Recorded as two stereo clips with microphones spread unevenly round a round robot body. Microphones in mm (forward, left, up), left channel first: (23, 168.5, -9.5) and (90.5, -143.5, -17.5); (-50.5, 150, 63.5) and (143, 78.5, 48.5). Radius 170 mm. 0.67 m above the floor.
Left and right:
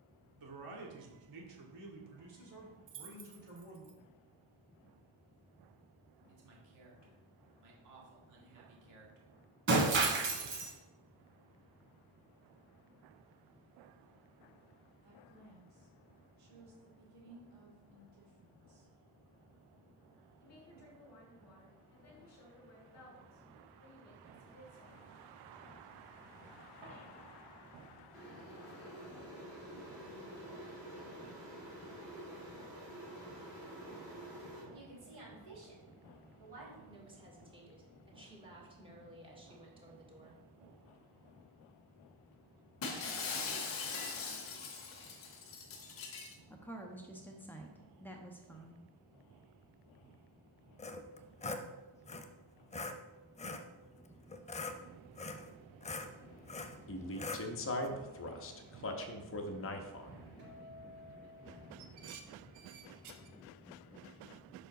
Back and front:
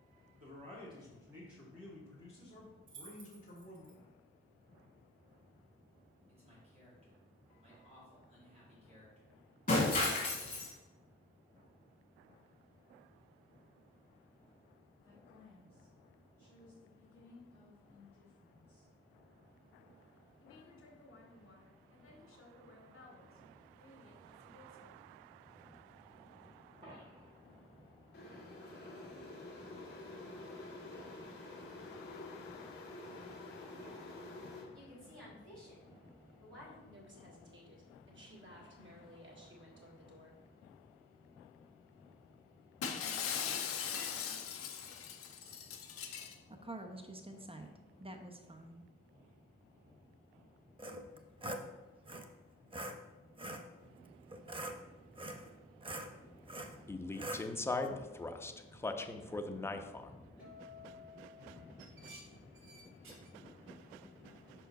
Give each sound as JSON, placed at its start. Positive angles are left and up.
{"t": 0.4, "sound": "a man speaking", "azimuth_deg": -75, "distance_m": 1.6}
{"t": 2.9, "sound": "keys jangling", "azimuth_deg": -50, "distance_m": 1.1}
{"t": 6.3, "sound": "a man speaking", "azimuth_deg": -75, "distance_m": 1.9}
{"t": 9.7, "sound": "breaking glass", "azimuth_deg": -135, "distance_m": 1.2}
{"t": 15.0, "sound": "a woman speaking", "azimuth_deg": -120, "distance_m": 2.0}
{"t": 20.4, "sound": "a woman speaking", "azimuth_deg": 150, "distance_m": 2.0}
{"t": 26.8, "sound": "a dropped coin", "azimuth_deg": -90, "distance_m": 3.0}
{"t": 28.1, "sound": "boiling", "azimuth_deg": -160, "distance_m": 1.7}
{"t": 34.7, "sound": "a woman speaking", "azimuth_deg": -75, "distance_m": 3.5}
{"t": 36.9, "sound": "a woman speaking", "azimuth_deg": -5, "distance_m": 2.0}
{"t": 42.8, "sound": "breaking glass", "azimuth_deg": 155, "distance_m": 0.7}
{"t": 46.5, "sound": "a woman speaking", "azimuth_deg": 20, "distance_m": 0.6}
{"t": 50.8, "sound": "sawing", "azimuth_deg": 40, "distance_m": 0.5}
{"t": 56.9, "sound": "a man speaking", "azimuth_deg": 80, "distance_m": 0.8}
{"t": 60.4, "sound": "a guitar", "azimuth_deg": -110, "distance_m": 3.5}
{"t": 61.8, "sound": "dishes clattering", "azimuth_deg": -45, "distance_m": 0.8}